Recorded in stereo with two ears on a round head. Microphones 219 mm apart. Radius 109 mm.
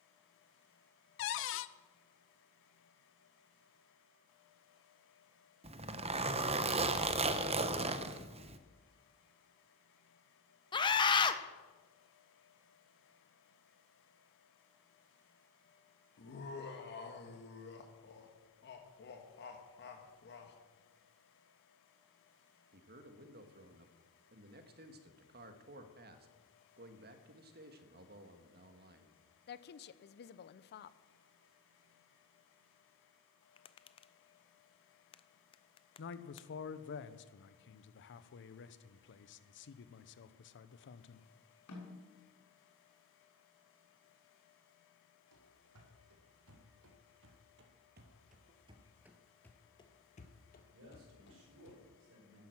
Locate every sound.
1.2 s a cupboard door: 55° left (ahead or behind), 0.6 m
5.6 s a zipper: 25° right (ahead or behind), 0.8 m
10.7 s a scream: 20° left (ahead or behind), 1.2 m
16.2 s laughter: 45° left (ahead or behind), 1.4 m
22.7 s a man speaking: 40° right (ahead or behind), 1.4 m
29.5 s a woman speaking: 45° left (ahead or behind), 0.7 m
33.6 s tapping: 20° left (ahead or behind), 0.6 m
36.0 s a man speaking: 50° left (ahead or behind), 0.9 m
41.7 s a snare drum: 70° left (ahead or behind), 6 m
45.3 s running footsteps: 70° right (ahead or behind), 4 m; by 51.7 s 55° left (ahead or behind), 3 m
50.7 s a man speaking: 65° right (ahead or behind), 5 m